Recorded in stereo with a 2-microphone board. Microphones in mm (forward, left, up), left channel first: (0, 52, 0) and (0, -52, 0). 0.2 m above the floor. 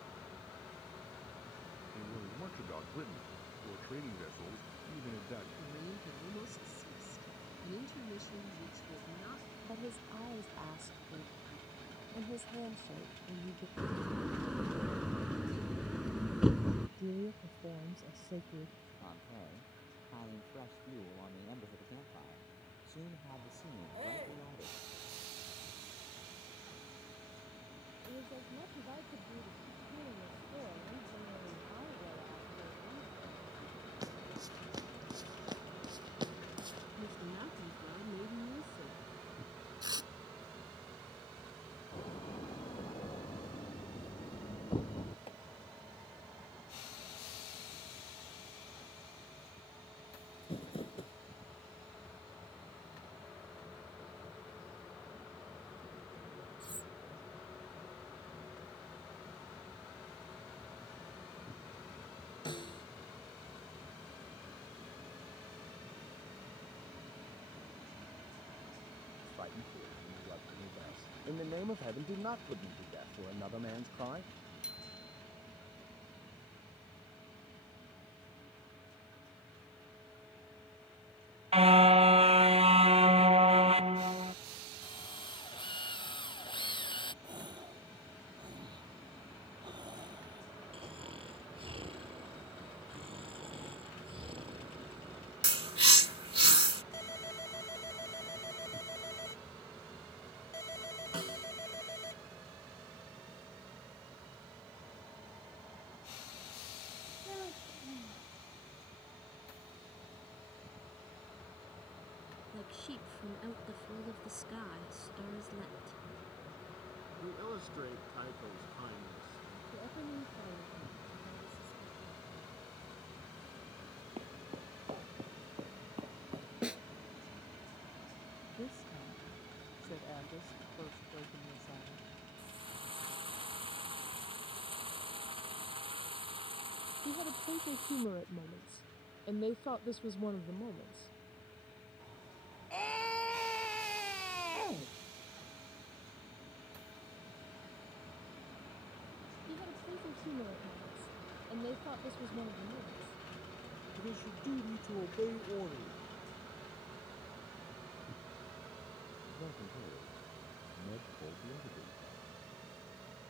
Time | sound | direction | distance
1.9 | a man speaking | 20° left (ahead or behind) | ?
5.6 | a woman speaking | 35° left (ahead or behind) | ?
9.6 | a woman speaking | 25° right (ahead or behind) | ?
13.8 | a door slam | 5° right (ahead or behind) | ?
17.0 | a woman speaking | 40° right (ahead or behind) | ?
19.0 | a man speaking | 35° left (ahead or behind) | ?
23.9 | a shout | 75° right (ahead or behind) | ?
28.0 | a woman speaking | 45° right (ahead or behind) | ?
34.0 | footsteps | 35° right (ahead or behind) | ?
37.0 | a woman speaking | 50° right (ahead or behind) | ?
39.8 | tearing paper | 45° right (ahead or behind) | ?
41.9 | a door slam | 55° left (ahead or behind) | ?
45.3 | chopping | 70° left (ahead or behind) | ?
50.4 | crumpling | 65° left (ahead or behind) | ?
56.6 | cutlery clinking | 55° left (ahead or behind) | ?
62.5 | a snare drum | 50° left (ahead or behind) | ?
69.2 | a man speaking | 45° right (ahead or behind) | ?
74.6 | a bicycle bell | 10° right (ahead or behind) | ?
81.5 | a car horn | 75° right (ahead or behind) | ?
84.8 | a drill | 50° left (ahead or behind) | ?
87.2 | a gasp | 45° right (ahead or behind) | ?
90.7 | snoring | 65° right (ahead or behind) | ?
95.4 | a bird | 60° right (ahead or behind) | ?
96.9 | a ringtone | 30° left (ahead or behind) | ?
101.1 | a snare drum | 65° right (ahead or behind) | ?
107.2 | a child speaking | 5° left (ahead or behind) | ?
112.5 | a woman speaking | 5° right (ahead or behind) | ?
117.2 | a man speaking | 50° right (ahead or behind) | ?
119.7 | a woman speaking | 65° left (ahead or behind) | ?
124.2 | footsteps | 85° right | ?
126.6 | a snare drum | 10° right (ahead or behind) | ?
128.5 | a woman speaking | 35° left (ahead or behind) | ?
132.4 | a drill | 60° right (ahead or behind) | ?
137.1 | a woman speaking | 60° left (ahead or behind) | ?
142.7 | a scream | 10° left (ahead or behind) | ?
149.5 | a woman speaking | 55° right (ahead or behind) | ?
154.0 | a man speaking | 25° left (ahead or behind) | ?
159.3 | a man speaking | 60° left (ahead or behind) | ?